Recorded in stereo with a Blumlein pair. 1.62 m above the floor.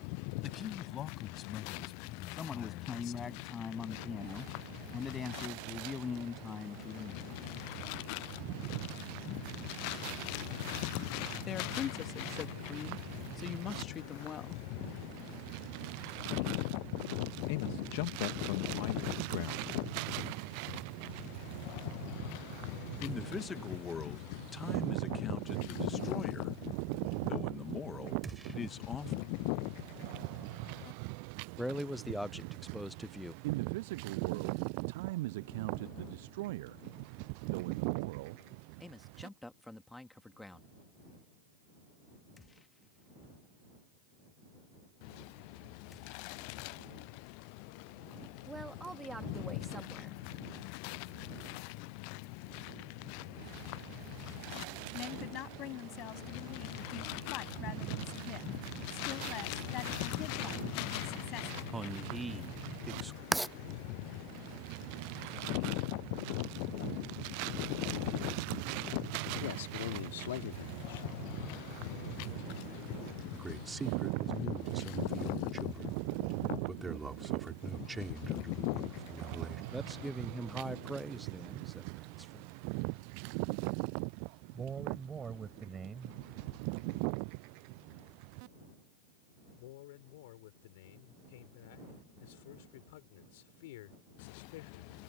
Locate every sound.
0.4 s a man speaking: 25° left; by 3.3 s 35° left
2.3 s a man speaking: 20° left
11.5 s a woman speaking: 25° left
17.5 s a man speaking: 50° left
23.0 s a man speaking: 20° left
28.2 s a gunshot: 10° right
31.6 s a man speaking: straight ahead
33.4 s a man speaking: 50° right
38.8 s a man speaking: 5° left
42.4 s a gunshot: 15° left
48.5 s a woman speaking: 10° right
54.9 s a woman speaking: 40° left
61.7 s a man speaking: 10° right
63.3 s writing: 5° right
69.4 s a man speaking: 55° left
73.3 s a man speaking: 10° right
79.7 s a man speaking: 5° right
84.5 s a man speaking: 20° right
89.6 s a man speaking: 50° left